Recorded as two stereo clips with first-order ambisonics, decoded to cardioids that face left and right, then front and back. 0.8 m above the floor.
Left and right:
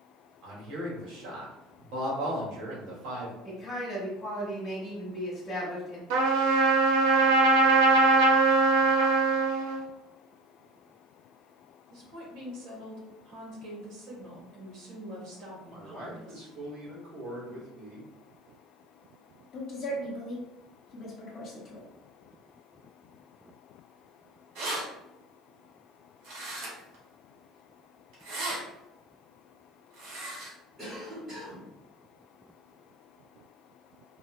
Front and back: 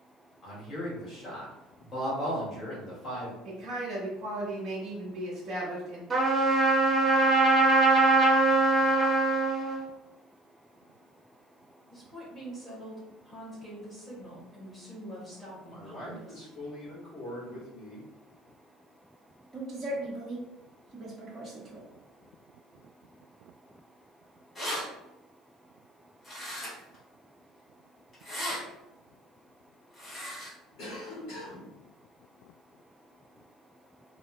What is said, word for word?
On hearing the shot, Bob Ollinger and the five... A kind of equality may even be established in... This point being settled, Hans gave the signal, and we soon left stopping. My wife is fully in accord with me. Don't desert me, Billy, he whispered hoarsely to him.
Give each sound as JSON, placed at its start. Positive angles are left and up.
{"t": 0.4, "sound": "a man speaking", "azimuth_deg": -55, "distance_m": 1.7}
{"t": 3.4, "sound": "a man speaking", "azimuth_deg": 145, "distance_m": 1.1}
{"t": 6.1, "sound": "a trumpet", "azimuth_deg": -100, "distance_m": 0.5}
{"t": 11.9, "sound": "a woman speaking", "azimuth_deg": -70, "distance_m": 1.1}
{"t": 15.7, "sound": "a man speaking", "azimuth_deg": -40, "distance_m": 1.9}
{"t": 19.5, "sound": "a woman speaking", "azimuth_deg": 100, "distance_m": 0.7}
{"t": 24.6, "sound": "keys jangling", "azimuth_deg": -75, "distance_m": 1.6}
{"t": 30.8, "sound": "a cough", "azimuth_deg": -25, "distance_m": 1.9}